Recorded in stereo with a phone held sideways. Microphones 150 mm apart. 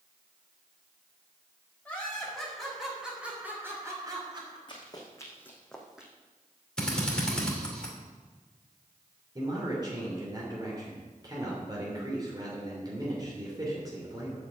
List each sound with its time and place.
1.9 s laughter: 10° left (ahead or behind), 5 m; by 4.6 s 40° right (ahead or behind), 2.5 m
4.7 s running footsteps: 35° left (ahead or behind), 3 m; by 6.1 s 10° right (ahead or behind), 2 m
6.8 s a drill: 5° left (ahead or behind), 2.5 m
9.3 s a man speaking: 30° right (ahead or behind), 3 m